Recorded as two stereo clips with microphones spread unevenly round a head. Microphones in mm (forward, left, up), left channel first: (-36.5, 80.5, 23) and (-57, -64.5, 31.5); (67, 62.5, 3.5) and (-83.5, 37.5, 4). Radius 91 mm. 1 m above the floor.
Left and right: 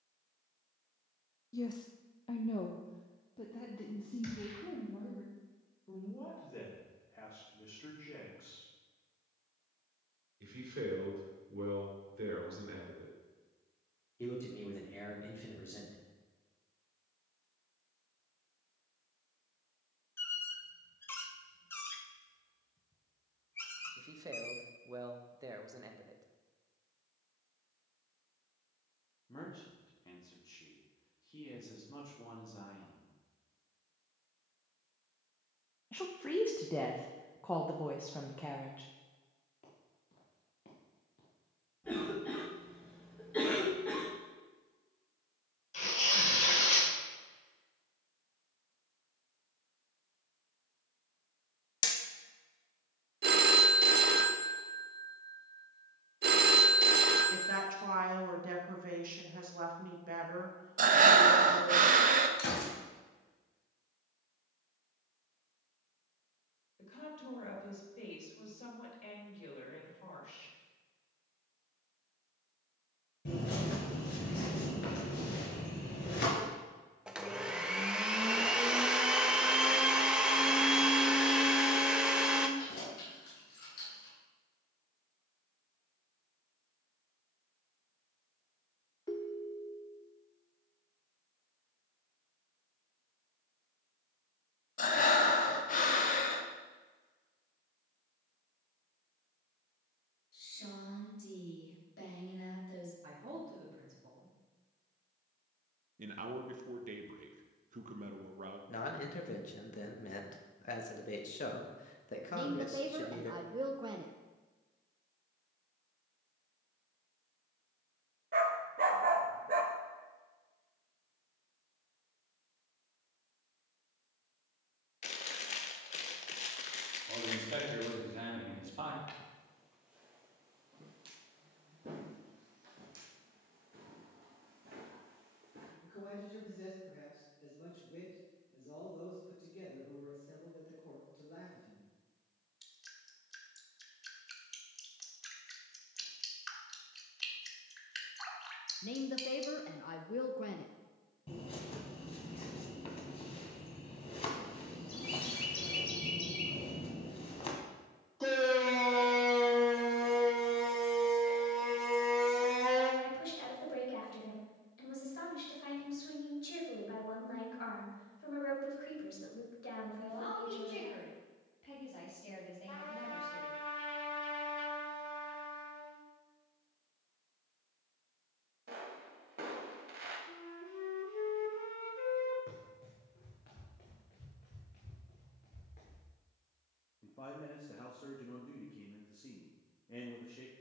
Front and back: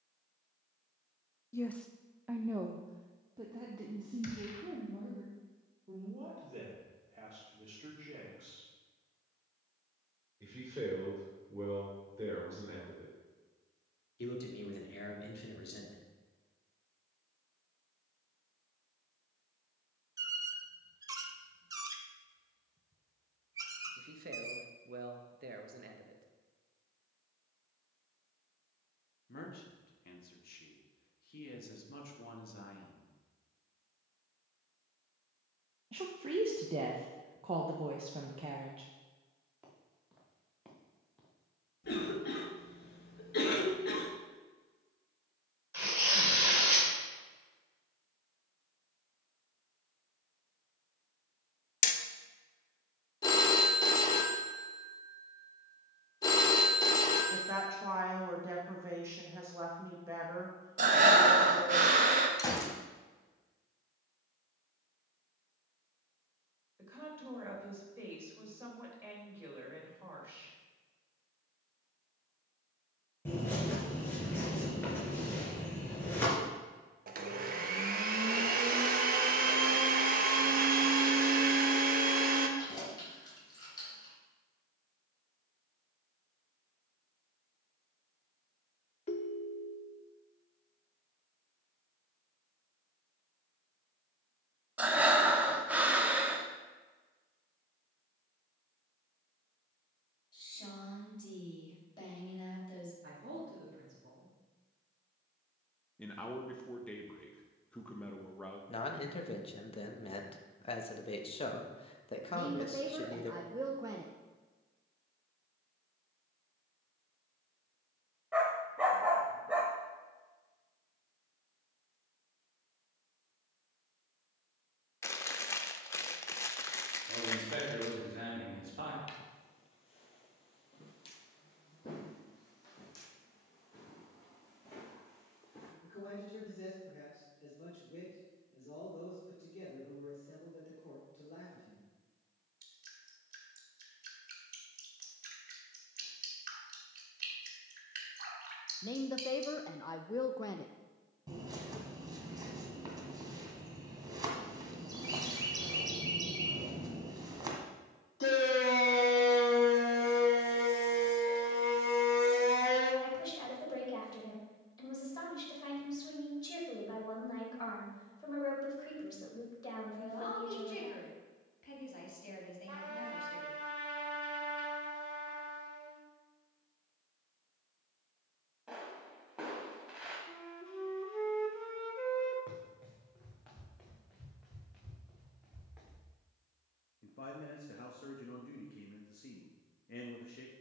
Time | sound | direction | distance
1.5 | a woman speaking | 55° left | 0.5 m
4.2 | a gunshot | 35° left | 1.7 m
5.9 | a man speaking | 140° left | 2.5 m
10.4 | a man speaking | 95° right | 3 m
14.2 | a man speaking | 5° left | 2 m
20.2 | a squeak | 150° left | 0.8 m
24.0 | a man speaking | 160° right | 1.1 m
29.3 | a man speaking | 15° left | 1.5 m
35.9 | a woman speaking | 155° left | 1.0 m
39.6 | footsteps | 110° left | 4.5 m
41.8 | a cough | straight ahead | 1.7 m
45.7 | tearing paper | 115° left | 5 m
51.8 | hammering | 25° left | 0.8 m
53.2 | a phone ringing | 60° right | 0.6 m
57.3 | a woman speaking | 95° right | 1.5 m
60.8 | breathing | 120° right | 0.9 m
62.4 | a gunshot | 75° left | 2.0 m
66.8 | a woman speaking | 115° left | 3.5 m
73.2 | a bird | 85° left | 4 m
77.1 | a blender | 175° left | 1.2 m
82.6 | keys jangling | 70° left | 4 m
89.1 | a ringtone | 20° left | 0.6 m
94.8 | breathing | 110° left | 1.1 m
100.3 | a woman speaking | 70° left | 5 m
103.0 | a man speaking | 125° right | 2.5 m
106.0 | a man speaking | 70° right | 0.9 m
108.7 | a man speaking | 55° left | 1.2 m
112.3 | a woman speaking | 120° right | 0.7 m
118.3 | a dog barking | 90° right | 1.1 m
125.0 | chewing | 70° left | 0.7 m
127.1 | a man speaking | 130° right | 3.5 m
129.1 | footsteps | 10° left | 1.2 m
135.8 | a man speaking | 50° left | 3 m
142.6 | dripping | 170° left | 2.5 m
148.8 | a woman speaking | 75° left | 0.6 m
151.3 | a bird | 130° left | 1.9 m
158.2 | a shout | 5° right | 1.6 m
163.0 | a woman speaking | 70° left | 4.5 m
169.9 | a woman speaking | 30° left | 2.5 m
172.7 | a trumpet | 130° left | 3.5 m
178.7 | a pop | 85° right | 1.6 m
180.3 | a flute | 95° left | 1.8 m
182.5 | running footsteps | 85° left | 3.5 m
187.0 | a man speaking | 20° left | 1.1 m